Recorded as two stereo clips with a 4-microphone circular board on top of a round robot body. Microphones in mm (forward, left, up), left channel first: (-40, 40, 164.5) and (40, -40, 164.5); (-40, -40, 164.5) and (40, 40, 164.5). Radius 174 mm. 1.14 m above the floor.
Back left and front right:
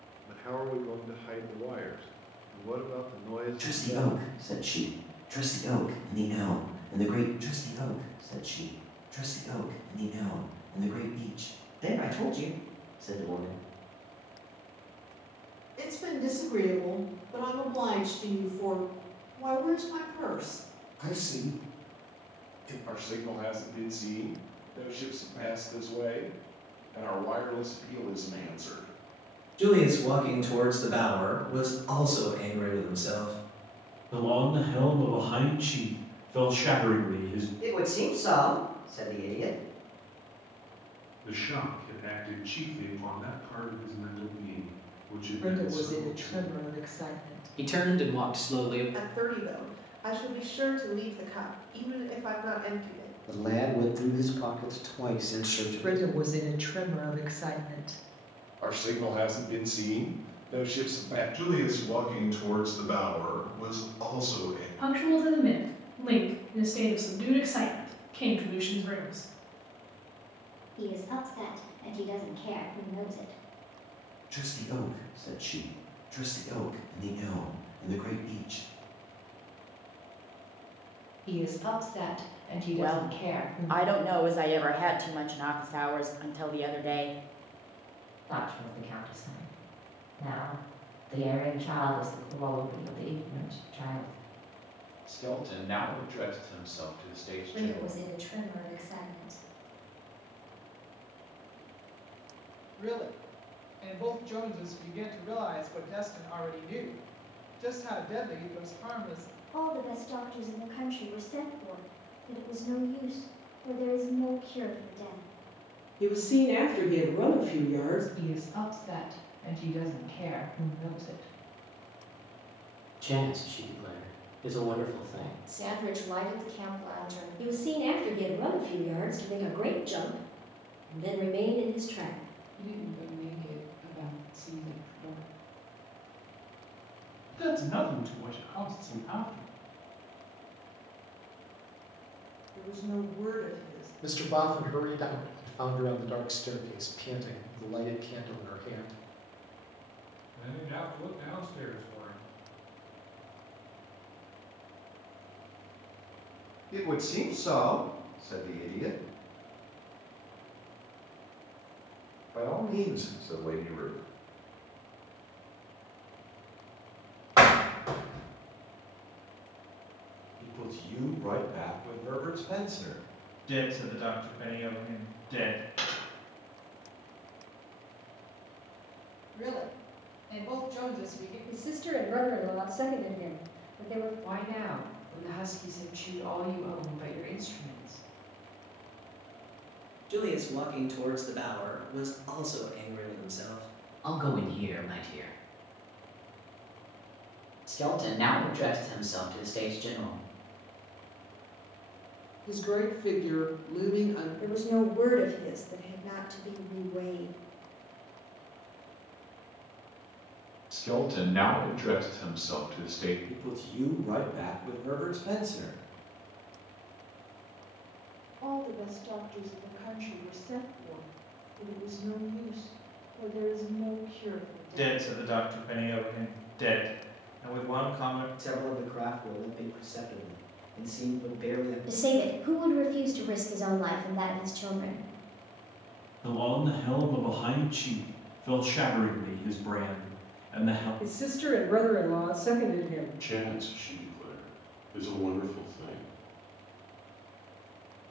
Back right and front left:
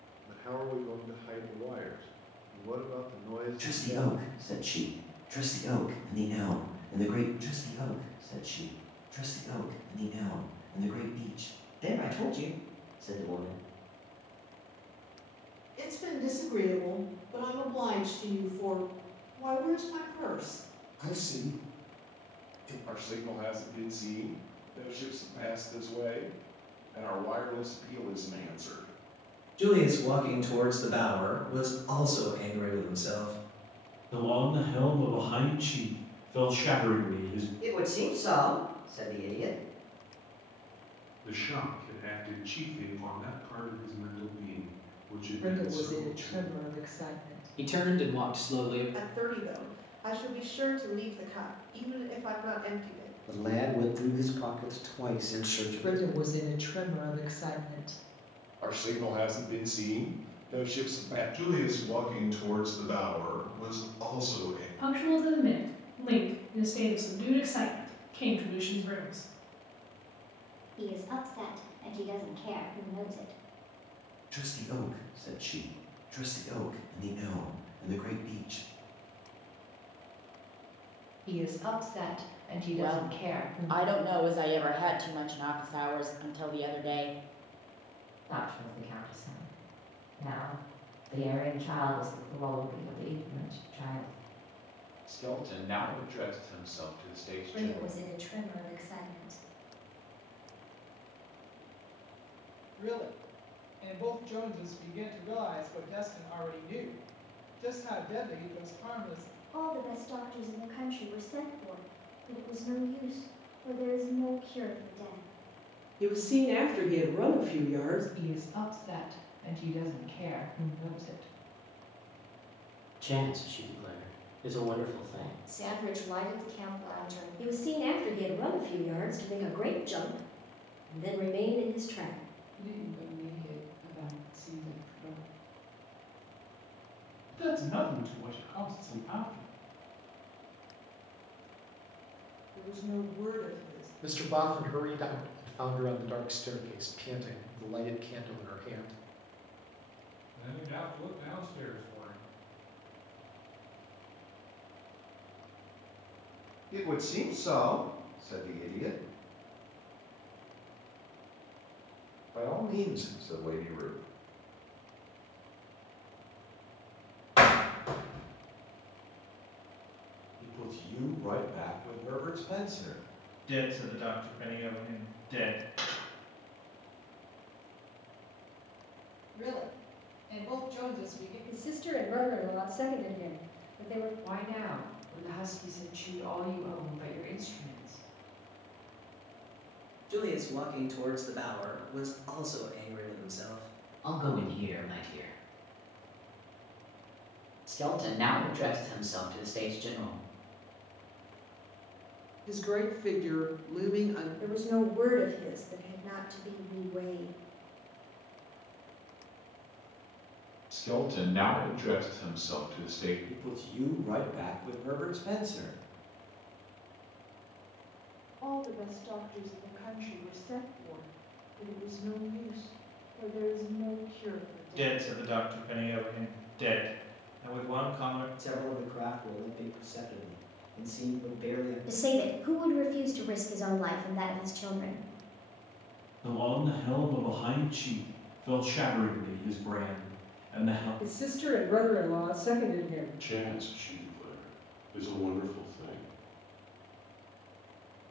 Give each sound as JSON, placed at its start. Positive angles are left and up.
{"t": 0.2, "sound": "a man speaking", "azimuth_deg": 30, "distance_m": 0.6}
{"t": 3.6, "sound": "a man speaking", "azimuth_deg": -130, "distance_m": 0.8}
{"t": 7.4, "sound": "a man speaking", "azimuth_deg": -125, "distance_m": 1.4}
{"t": 11.8, "sound": "a man speaking", "azimuth_deg": -110, "distance_m": 1.5}
{"t": 15.8, "sound": "a woman speaking", "azimuth_deg": -115, "distance_m": 1.2}
{"t": 21.0, "sound": "a man speaking", "azimuth_deg": -155, "distance_m": 1.6}
{"t": 22.9, "sound": "a man speaking", "azimuth_deg": -160, "distance_m": 1.0}
{"t": 29.6, "sound": "a man speaking", "azimuth_deg": -110, "distance_m": 1.1}
{"t": 34.1, "sound": "a man speaking", "azimuth_deg": -120, "distance_m": 1.2}
{"t": 37.6, "sound": "a man speaking", "azimuth_deg": -165, "distance_m": 1.3}
{"t": 41.2, "sound": "a man speaking", "azimuth_deg": 160, "distance_m": 0.7}
{"t": 45.4, "sound": "a woman speaking", "azimuth_deg": -135, "distance_m": 0.9}
{"t": 47.6, "sound": "a man speaking", "azimuth_deg": -135, "distance_m": 0.9}
{"t": 48.9, "sound": "a woman speaking", "azimuth_deg": 0, "distance_m": 0.5}
{"t": 53.3, "sound": "a man speaking", "azimuth_deg": 175, "distance_m": 0.7}
{"t": 55.8, "sound": "a woman speaking", "azimuth_deg": -120, "distance_m": 0.7}
{"t": 58.6, "sound": "a man speaking", "azimuth_deg": -5, "distance_m": 0.6}
{"t": 61.3, "sound": "a man speaking", "azimuth_deg": -160, "distance_m": 1.5}
{"t": 64.8, "sound": "a woman speaking", "azimuth_deg": -140, "distance_m": 1.0}
{"t": 70.8, "sound": "a woman speaking", "azimuth_deg": 125, "distance_m": 0.5}
{"t": 74.3, "sound": "a man speaking", "azimuth_deg": 150, "distance_m": 0.9}
{"t": 81.3, "sound": "a woman speaking", "azimuth_deg": 120, "distance_m": 1.0}
{"t": 82.8, "sound": "a woman speaking", "azimuth_deg": 20, "distance_m": 0.5}
{"t": 88.3, "sound": "a woman speaking", "azimuth_deg": -145, "distance_m": 1.3}
{"t": 95.1, "sound": "a man speaking", "azimuth_deg": 175, "distance_m": 0.8}
{"t": 97.5, "sound": "a woman speaking", "azimuth_deg": -55, "distance_m": 0.9}
{"t": 102.8, "sound": "a woman speaking", "azimuth_deg": -130, "distance_m": 0.7}
{"t": 109.5, "sound": "a woman speaking", "azimuth_deg": 150, "distance_m": 0.8}
{"t": 116.0, "sound": "a woman speaking", "azimuth_deg": 125, "distance_m": 0.6}
{"t": 118.1, "sound": "a woman speaking", "azimuth_deg": -170, "distance_m": 1.6}
{"t": 123.0, "sound": "a man speaking", "azimuth_deg": -100, "distance_m": 1.2}
{"t": 125.5, "sound": "a woman speaking", "azimuth_deg": -90, "distance_m": 0.8}
{"t": 127.4, "sound": "a woman speaking", "azimuth_deg": -70, "distance_m": 0.8}
{"t": 132.6, "sound": "a woman speaking", "azimuth_deg": -95, "distance_m": 1.1}
{"t": 137.3, "sound": "a woman speaking", "azimuth_deg": -165, "distance_m": 1.6}
{"t": 142.6, "sound": "a woman speaking", "azimuth_deg": -110, "distance_m": 1.5}
{"t": 144.0, "sound": "a man speaking", "azimuth_deg": 115, "distance_m": 0.7}
{"t": 150.3, "sound": "a man speaking", "azimuth_deg": -165, "distance_m": 1.4}
{"t": 156.7, "sound": "a man speaking", "azimuth_deg": -165, "distance_m": 1.5}
{"t": 162.3, "sound": "a man speaking", "azimuth_deg": -155, "distance_m": 1.0}
{"t": 167.4, "sound": "a door slam", "azimuth_deg": -105, "distance_m": 1.2}
{"t": 170.4, "sound": "a man speaking", "azimuth_deg": -150, "distance_m": 1.3}
{"t": 173.5, "sound": "a man speaking", "azimuth_deg": -165, "distance_m": 1.5}
{"t": 175.8, "sound": "a dropped coin", "azimuth_deg": 105, "distance_m": 0.5}
{"t": 179.3, "sound": "a woman speaking", "azimuth_deg": -160, "distance_m": 0.9}
{"t": 181.5, "sound": "a woman speaking", "azimuth_deg": -95, "distance_m": 0.7}
{"t": 184.2, "sound": "a woman speaking", "azimuth_deg": -150, "distance_m": 1.3}
{"t": 190.1, "sound": "a man speaking", "azimuth_deg": -20, "distance_m": 0.5}
{"t": 194.0, "sound": "a man speaking", "azimuth_deg": -140, "distance_m": 1.1}
{"t": 197.7, "sound": "a man speaking", "azimuth_deg": 110, "distance_m": 0.8}
{"t": 202.5, "sound": "a woman speaking", "azimuth_deg": 145, "distance_m": 0.7}
{"t": 204.4, "sound": "a woman speaking", "azimuth_deg": 120, "distance_m": 0.8}
{"t": 210.7, "sound": "a man speaking", "azimuth_deg": -130, "distance_m": 1.1}
{"t": 213.3, "sound": "a man speaking", "azimuth_deg": -35, "distance_m": 0.8}
{"t": 218.4, "sound": "a woman speaking", "azimuth_deg": -60, "distance_m": 0.6}
{"t": 224.8, "sound": "a man speaking", "azimuth_deg": 75, "distance_m": 0.6}
{"t": 228.4, "sound": "a man speaking", "azimuth_deg": -130, "distance_m": 1.2}
{"t": 231.9, "sound": "a woman speaking", "azimuth_deg": -80, "distance_m": 0.8}
{"t": 236.2, "sound": "a man speaking", "azimuth_deg": -160, "distance_m": 1.6}
{"t": 241.0, "sound": "a woman speaking", "azimuth_deg": -155, "distance_m": 0.9}
{"t": 243.2, "sound": "a man speaking", "azimuth_deg": -160, "distance_m": 1.3}